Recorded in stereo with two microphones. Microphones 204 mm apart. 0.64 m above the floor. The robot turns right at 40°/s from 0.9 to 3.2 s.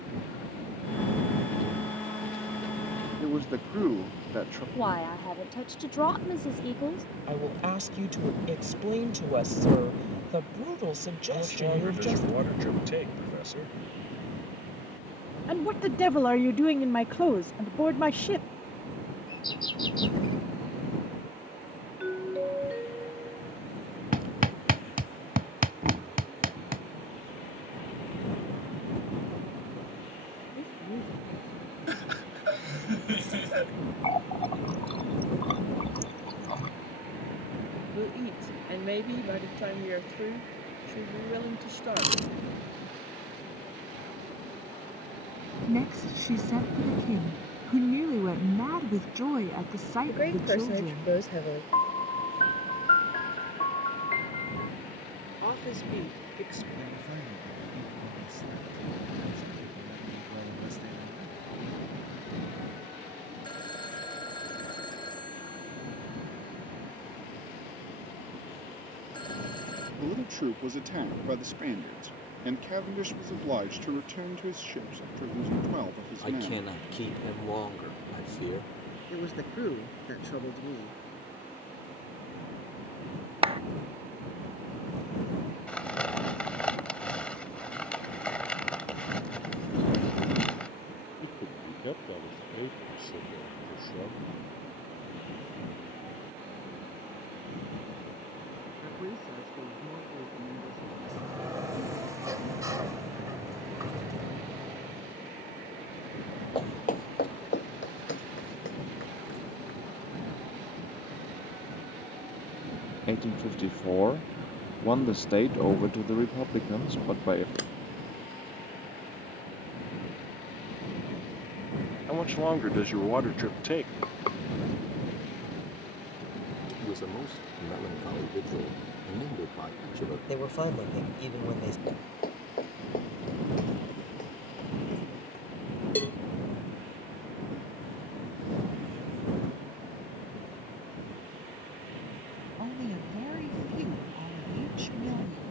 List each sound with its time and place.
3.2 s a man speaking: 10° right (ahead or behind)
4.8 s a woman speaking: 20° left (ahead or behind)
7.3 s a woman speaking: 35° right (ahead or behind)
11.3 s a man speaking: 65° right (ahead or behind)
15.5 s a woman speaking: 10° left (ahead or behind)
19.3 s a bird: 25° left (ahead or behind)
22.0 s a doorbell: 10° right (ahead or behind)
24.1 s hammering: 45° right (ahead or behind)
25.8 s knocking: 45° right (ahead or behind)
30.6 s a woman speaking: 65° left (ahead or behind)
31.9 s laughter: 75° right (ahead or behind)
34.0 s a running tap: 30° left (ahead or behind)
37.9 s a woman speaking: 50° right (ahead or behind)
42.0 s a camera shutter: 30° right (ahead or behind)
45.7 s a woman speaking: 15° right (ahead or behind)
50.1 s a woman speaking: 50° left (ahead or behind)
51.7 s a piano: 35° left (ahead or behind)
55.4 s a woman speaking: 65° left (ahead or behind)
56.8 s a man speaking: 80° right
63.4 s a phone ringing: 20° left (ahead or behind)
70.0 s a man speaking: 40° right (ahead or behind)
76.2 s a man speaking: 30° left (ahead or behind)
79.1 s a man speaking: 60° left (ahead or behind)
83.4 s a clap: 25° right (ahead or behind)
85.7 s crumpling: 5° left (ahead or behind)
91.2 s a man speaking: 20° left (ahead or behind)
98.8 s a woman speaking: 20° right (ahead or behind)
101.0 s a sliding door: 15° right (ahead or behind)
106.5 s footsteps: 25° left (ahead or behind); by 109.8 s 70° left (ahead or behind)
113.1 s a man speaking: 25° left (ahead or behind)
117.5 s a pop: 70° left (ahead or behind)
122.1 s a man speaking: 5° left (ahead or behind)
124.0 s frying: 25° left (ahead or behind)
126.7 s a man speaking: 20° left (ahead or behind)
130.3 s a man speaking: 30° left (ahead or behind)
131.9 s footsteps: 50° left (ahead or behind); by 135.5 s 35° left (ahead or behind)
135.9 s a cowbell: 10° left (ahead or behind)
142.6 s a woman speaking: 40° right (ahead or behind)